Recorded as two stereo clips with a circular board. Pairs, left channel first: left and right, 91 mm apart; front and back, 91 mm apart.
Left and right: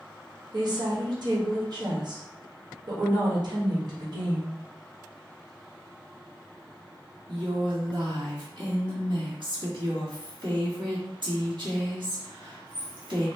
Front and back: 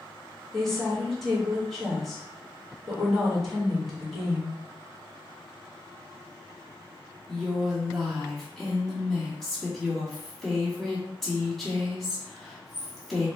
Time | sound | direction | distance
0.5 | a woman speaking | 85° right | 1.3 m
7.3 | a woman speaking | 85° right | 1.6 m